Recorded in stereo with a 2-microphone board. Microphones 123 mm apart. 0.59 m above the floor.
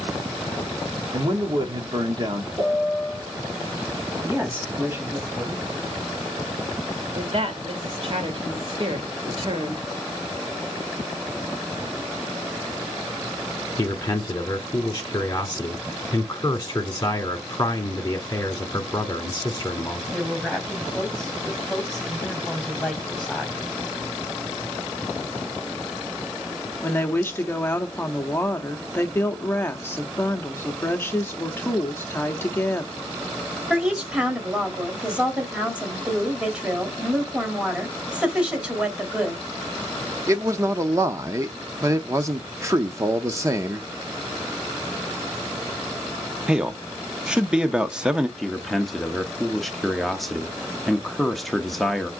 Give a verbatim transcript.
And when the wood had burned down. Yes, where she had burned. With that, Missus Chatterton's spirit returned. He repented of her foolish curiosity, and cursed her desire of prying into the affairs of her brother and sister-in-law. They were wrapped in cloaks, with coats and uniforms of light inside. When they wished to go out upon the water, they built rafts of bundles of rushes or tools tied together. For each pound of logwood, dissolve an ounce of blue vitriol in lukewarm water, sufficient to wet the good. It was not a lie, but it wasn't truth all the same. Hail should be about seven. He repented of her foolish curiosity, and cursed her desire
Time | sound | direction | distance
1.1 | a man speaking | 35° right (ahead or behind) | 1.5 m
2.6 | a piano | 30° right (ahead or behind) | 2 m
4.2 | a man speaking | 20° right (ahead or behind) | 4 m
7.2 | a woman speaking | 50° right (ahead or behind) | 2.5 m
13.8 | a man speaking | 25° left (ahead or behind) | 1.5 m
20.1 | a woman speaking | 5° left (ahead or behind) | 3.5 m
26.8 | a woman speaking | 20° left (ahead or behind) | 0.9 m
33.7 | a woman speaking | 10° right (ahead or behind) | 3 m
40.3 | a man speaking | 25° right (ahead or behind) | 0.7 m
46.5 | a man speaking | 10° right (ahead or behind) | 0.6 m
48.4 | a man speaking | centre (ahead or behind) | 0.7 m